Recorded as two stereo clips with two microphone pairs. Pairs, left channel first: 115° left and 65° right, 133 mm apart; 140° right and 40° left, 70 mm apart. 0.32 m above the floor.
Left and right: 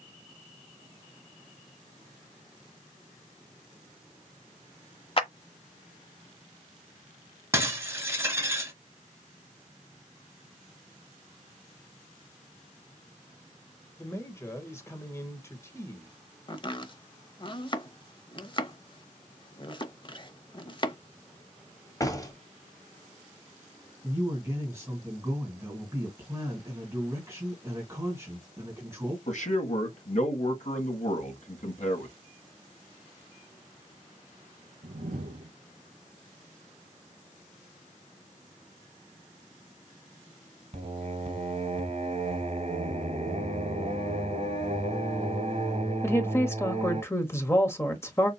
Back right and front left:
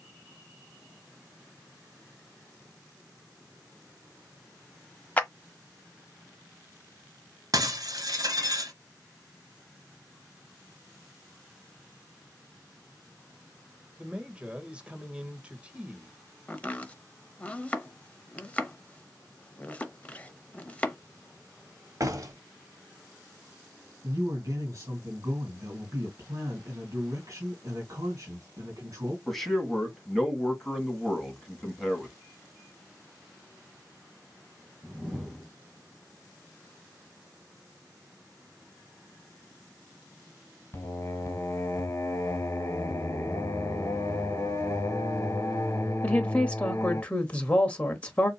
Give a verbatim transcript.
The Major is coming in to tea. You are getting something going that will be a plan and a direction and a conscience and a control. For sheer work, no worker in the world can compare with it. But he had faced awkward truths of all sorts, far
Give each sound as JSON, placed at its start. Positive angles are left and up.
{"t": 5.2, "sound": "a clap", "azimuth_deg": 155, "distance_m": 1.2}
{"t": 7.5, "sound": "breaking glass", "azimuth_deg": 5, "distance_m": 1.9}
{"t": 14.0, "sound": "a man speaking", "azimuth_deg": 90, "distance_m": 1.4}
{"t": 16.5, "sound": "chopping", "azimuth_deg": 160, "distance_m": 0.8}
{"t": 22.0, "sound": "a door slam", "azimuth_deg": 60, "distance_m": 1.3}
{"t": 24.0, "sound": "a man speaking", "azimuth_deg": 5, "distance_m": 2.5}
{"t": 29.3, "sound": "a man speaking", "azimuth_deg": 130, "distance_m": 2.0}
{"t": 34.8, "sound": "a whoosh", "azimuth_deg": -50, "distance_m": 0.7}
{"t": 40.7, "sound": "singing", "azimuth_deg": -95, "distance_m": 1.2}
{"t": 46.0, "sound": "a woman speaking", "azimuth_deg": 170, "distance_m": 1.1}